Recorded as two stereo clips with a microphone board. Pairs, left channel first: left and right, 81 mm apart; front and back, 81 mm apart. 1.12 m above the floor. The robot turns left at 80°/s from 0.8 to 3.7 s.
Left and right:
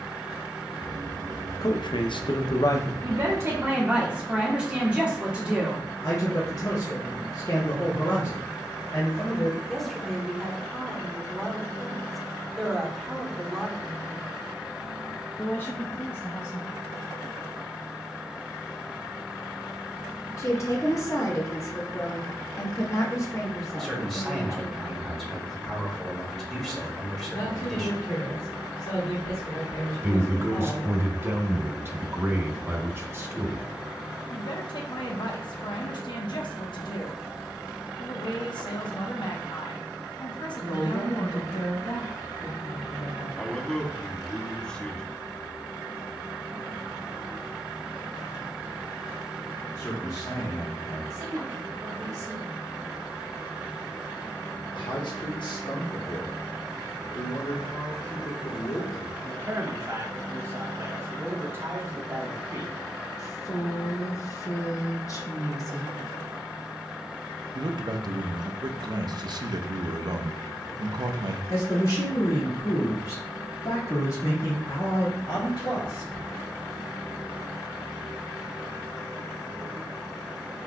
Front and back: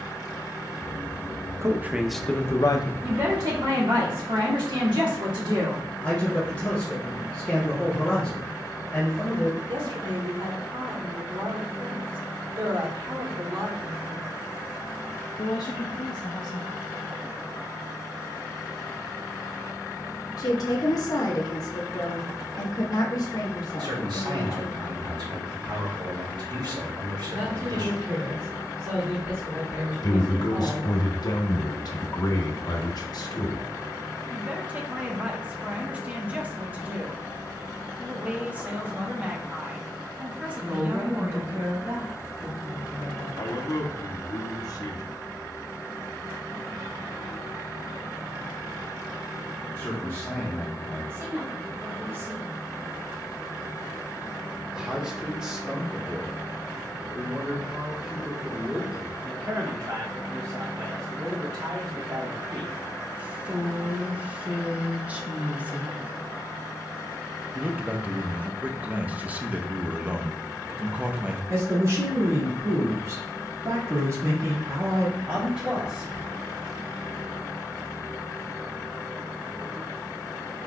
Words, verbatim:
Poetry stood with the writer. You'd better take my advice, for I understand just what to do. I took up the telescope and scanned the whole horizon, and found that yesterday we had a time with larger planets. They're a powerful rocket. Well, I should be pleased to have some help. She had taken a side against the throne, and could not restrain herself. Certain cyanide compounds might be powerful enough to do so under certain Not too many cures. So the Episcopal parish. It was the ghost pointed downward to the grave by which it stood. You'd better take my advice, for I understand just what to do. Full wave sails Mother Magpie, and presently well, no more took care of that. However, we will see. Certain cyanide compounds. Say no, what will you see? The high street stunk of oil. We wondered how people could live there. In the pyramid triangle of New South Wales, the river retires in the bed of a creek. Full-fledged music. He looked about the room with a quick glance to see that we were alone, and caught my... As the machinery improves, factories making allied abattoirs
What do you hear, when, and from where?
1.6 s a man speaking: 130° left, 0.5 m; by 2.9 s 25° left, 0.5 m
3.0 s a woman speaking: 115° right, 1.8 m; by 5.9 s 165° right, 1.8 m
6.0 s a man speaking: 70° left, 1.3 m
9.7 s a woman speaking: 175° left, 1.4 m
15.4 s a woman speaking: 30° left, 0.6 m
20.4 s a woman speaking: 40° left, 1.1 m
23.8 s a man speaking: 175° left, 2 m
27.3 s a man speaking: 120° left, 1.4 m
30.0 s a man speaking: 30° right, 0.8 m
34.3 s a woman speaking: 110° left, 0.9 m
40.6 s a woman speaking: 125° left, 2.5 m
43.4 s a man speaking: 10° left, 0.8 m
49.8 s a man speaking: 60° left, 1.0 m
51.1 s a woman speaking: 125° right, 1.7 m
54.7 s a man speaking: 100° left, 1.2 m
59.2 s a man speaking: 145° right, 2.0 m
63.2 s a woman speaking: 115° left, 0.9 m
67.5 s a man speaking: 110° right, 0.6 m
71.5 s a man speaking: 130° left, 1.9 m
75.3 s a man speaking: 100° left, 2.5 m